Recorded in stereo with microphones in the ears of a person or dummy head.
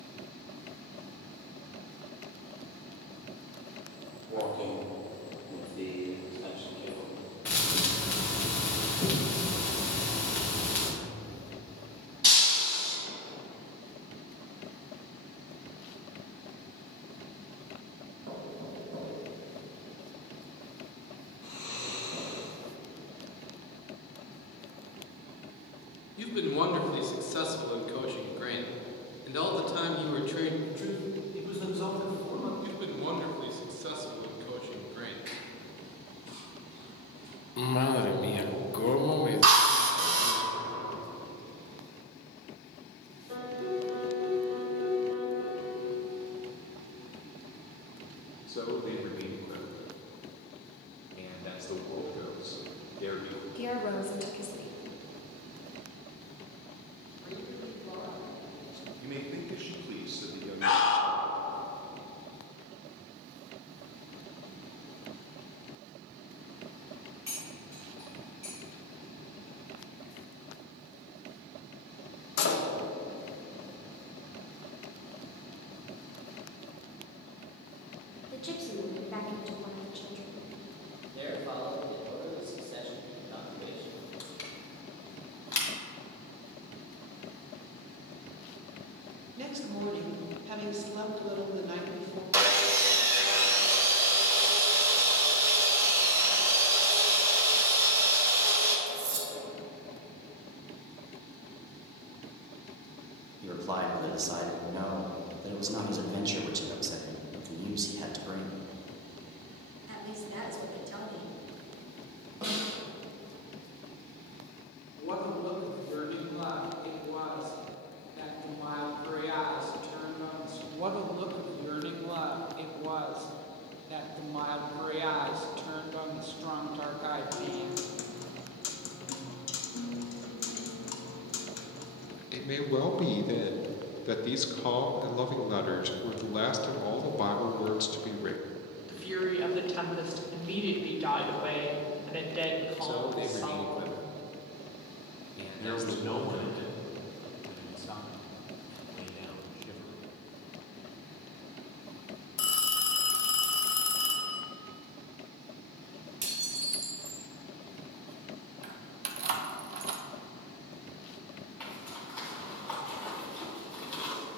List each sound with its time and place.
3.9 s footsteps: 50° right (ahead or behind), 1.8 m; by 7.3 s 10° right (ahead or behind), 2.5 m
7.5 s a thud: 10° left (ahead or behind), 0.8 m
12.2 s breaking glass: 25° right (ahead or behind), 1.8 m
18.3 s knocking: 65° right (ahead or behind), 2 m
21.4 s snoring: 30° left (ahead or behind), 2 m
26.2 s a man speaking: 65° left (ahead or behind), 1.0 m
30.6 s a man speaking: 10° right (ahead or behind), 2.5 m
32.6 s a man speaking: 65° right (ahead or behind), 0.7 m
35.2 s a squeak: 50° right (ahead or behind), 2.5 m
37.6 s a cough: 45° left (ahead or behind), 0.6 m
39.4 s a drill: 55° right (ahead or behind), 1.0 m
43.3 s a piano: 30° right (ahead or behind), 2.5 m
48.5 s a man speaking: 40° left (ahead or behind), 0.6 m
53.5 s a woman speaking: 35° left (ahead or behind), 0.8 m
57.2 s a man speaking: 20° left (ahead or behind), 1.5 m
59.0 s a man speaking: 60° right (ahead or behind), 0.5 m
60.6 s a scream: 70° left (ahead or behind), 1.2 m
67.3 s cutlery clinking: 10° right (ahead or behind), 1.5 m
72.4 s a door slam: 55° left (ahead or behind), 0.7 m
78.3 s a woman speaking: centre (ahead or behind), 1.4 m
81.1 s a man speaking: 25° right (ahead or behind), 1.8 m
84.2 s crushing: 20° left (ahead or behind), 1.7 m
89.4 s a woman speaking: 35° right (ahead or behind), 1.4 m
92.3 s sawing: 15° right (ahead or behind), 1.0 m
98.9 s cutlery clinking: 65° right (ahead or behind), 1.1 m
103.4 s a man speaking: 20° right (ahead or behind), 0.8 m
109.9 s a woman speaking: 75° right (ahead or behind), 1.4 m
112.4 s a snare drum: 15° right (ahead or behind), 2 m
115.0 s a woman speaking: 60° left (ahead or behind), 1.2 m
120.7 s a woman speaking: 35° right (ahead or behind), 0.8 m
127.3 s a guitar: 70° left (ahead or behind), 0.7 m
132.3 s a man speaking: 50° left (ahead or behind), 0.5 m
138.9 s a woman speaking: 5° right (ahead or behind), 1.8 m
142.8 s a man speaking: 15° left (ahead or behind), 0.7 m
145.6 s a man speaking: 10° left (ahead or behind), 0.9 m
152.4 s a phone ringing: 65° left (ahead or behind), 1.0 m
156.2 s dishes clattering: 35° right (ahead or behind), 0.8 m
158.6 s keys jangling: 45° right (ahead or behind), 0.5 m
161.6 s a zipper: 10° left (ahead or behind), 2 m